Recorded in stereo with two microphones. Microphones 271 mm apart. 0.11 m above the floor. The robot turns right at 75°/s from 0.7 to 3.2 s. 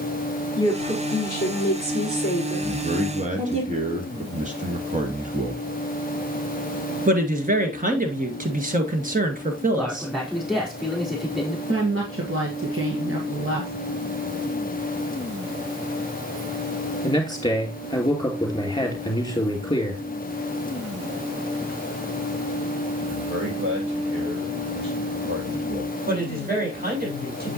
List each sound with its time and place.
0.6 s a woman speaking: 20° left, 4 m; by 3.6 s 155° right, 4 m
2.6 s a man speaking: 110° right, 1.6 m; by 5.8 s 65° right, 1.6 m
7.1 s a woman speaking: 30° right (ahead or behind), 1.6 m
9.7 s a man speaking: centre (ahead or behind), 4.5 m
11.7 s a woman speaking: 50° right (ahead or behind), 1.7 m
17.0 s a man speaking: 15° left (ahead or behind), 2.5 m
23.1 s a man speaking: 55° right (ahead or behind), 7.5 m
26.1 s a woman speaking: 35° right (ahead or behind), 6 m